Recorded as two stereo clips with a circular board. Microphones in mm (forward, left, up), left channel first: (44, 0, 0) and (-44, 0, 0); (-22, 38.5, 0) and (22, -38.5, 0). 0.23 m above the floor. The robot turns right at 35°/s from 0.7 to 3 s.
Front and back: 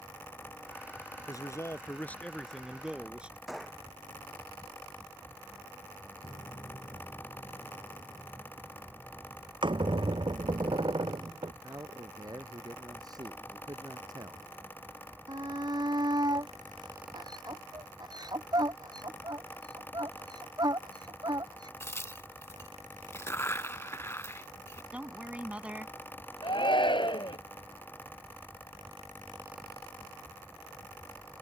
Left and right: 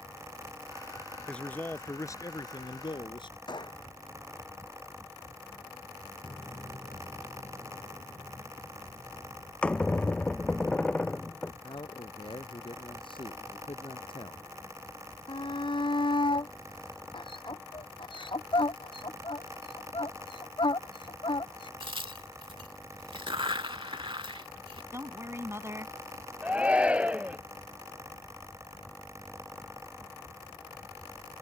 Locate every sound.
1.3 s a man speaking: 40° left; by 3.4 s 105° left
3.5 s a gunshot: 90° left
6.2 s footsteps: 20° left; by 9.5 s 65° left
9.6 s a squeak: 165° right
11.6 s a man speaking: 135° left
15.3 s a shout: 140° left
21.8 s a crack: 60° right
24.9 s a man speaking: 110° right
26.4 s a shout: 15° left